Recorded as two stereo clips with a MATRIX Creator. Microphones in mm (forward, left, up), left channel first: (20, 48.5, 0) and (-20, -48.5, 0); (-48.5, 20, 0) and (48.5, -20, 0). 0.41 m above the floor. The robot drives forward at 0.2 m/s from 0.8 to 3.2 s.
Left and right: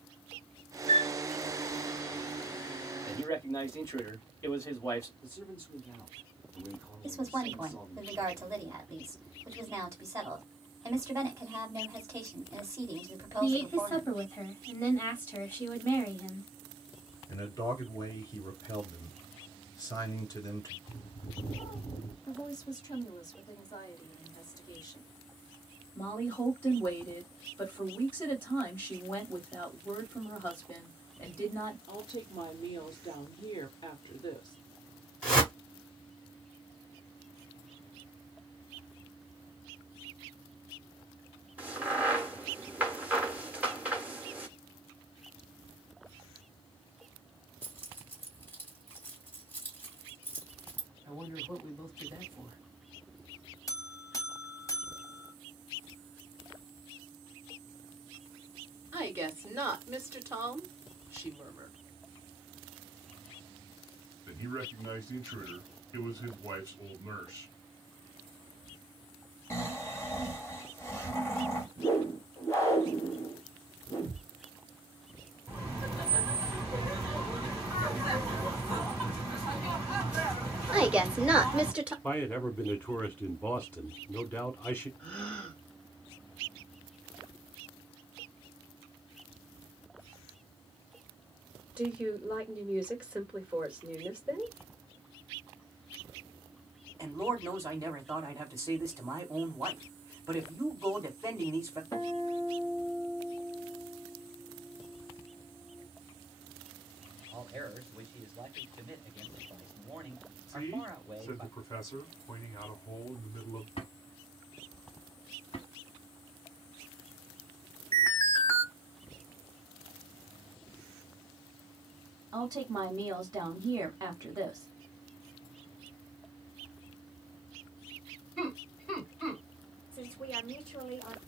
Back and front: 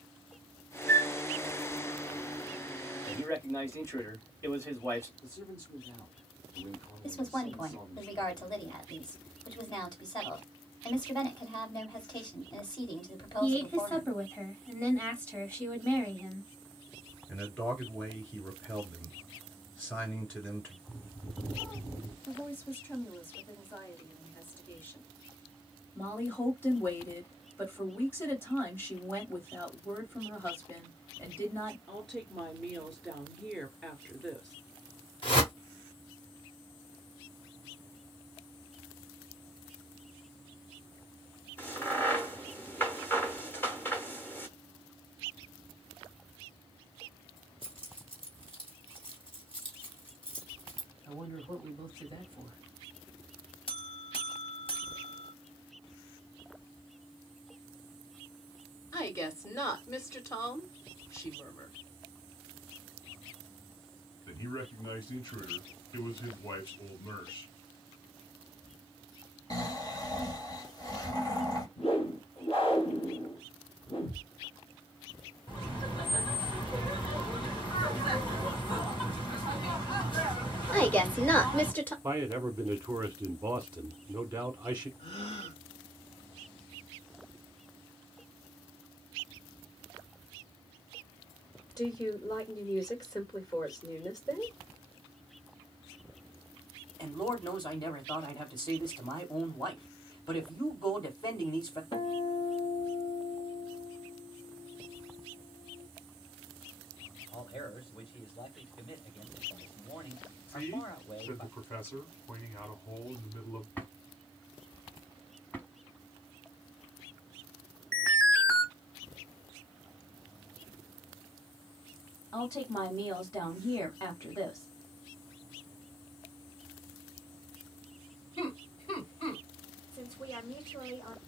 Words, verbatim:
He recognized the intruder. It was his wife's. The servants moved out. This was one point, with regard to Lydia at least, which was now to be settled, and Mister Bennet could have no hesitation in acceding to the proposal. He ate his supper with her, and then asked her if she would marry him. In a dogged way, he repelled them, signing to them to... The voice was tremulous with anxiety and investigation. Molly hoped and waited, but for weeks at a time she went without word from her husband, and did not... I'll take my meals down here after this. I wonder what we both did that for. I guess not, Mister Tom, she murmured. Then he recognized the intruder. It was his wife's old nurse. I guess not, Mister Tom. If I had ever been a tourist in Boston, no doubt I should... Do you like new music simply for its newness, then? And Lord knows I never thought I'd have to say this to my own wife. But if you go defending these... All errors which he is likely to commit against the Christ warning are far outweighed. Said the professor, pointing out a hole in the middle of... I'll take my meals down here after this. Hmm, hmm, hmm. Since we are mutually on...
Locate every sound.
0.9 s a flute: 130° right, 0.7 m; by 1.1 s 135° right, 0.8 m
3.1 s a man speaking: 110° left, 1.1 m
5.2 s a man speaking: 130° left, 1.4 m
7.0 s a woman speaking: 170° right, 1.6 m
13.4 s a woman speaking: 100° left, 1.1 m
17.3 s a man speaking: 85° left, 1.7 m
20.9 s a bird: 95° left, 1.0 m
22.3 s a woman speaking: 95° left, 1.2 m
25.9 s a woman speaking: 115° left, 1.4 m
31.9 s a woman speaking: 75° left, 1.3 m
35.2 s a whoosh: 145° left, 1.7 m
41.6 s a crack: 165° right, 0.8 m
47.6 s keys jangling: 135° left, 1.6 m
51.0 s a man speaking: 175° right, 1.8 m
53.7 s a buzzer: 125° left, 0.5 m
58.9 s a woman speaking: 160° right, 1.1 m
64.3 s a man speaking: 160° right, 1.8 m
69.5 s snoring: 125° left, 0.9 m
71.8 s a whoosh: 130° left, 1.1 m
75.5 s laughter: 170° left, 2 m
80.7 s a woman speaking: 170° right, 1.0 m
82.0 s a man speaking: 15° left, 0.8 m
85.0 s a gasp: 145° left, 1.1 m
91.8 s a woman speaking: 175° left, 1.3 m
97.0 s a man speaking: 170° right, 1.5 m
101.9 s a guitar: 125° left, 0.8 m
107.3 s a man speaking: 175° left, 1.7 m
110.5 s a man speaking: 100° left, 1.4 m
113.8 s a drawer: 80° left, 0.8 m
117.9 s an alarm: 95° left, 1.2 m
122.3 s a woman speaking: 155° right, 1.1 m
128.4 s laughter: 150° left, 2.0 m
129.9 s a woman speaking: 140° left, 1.8 m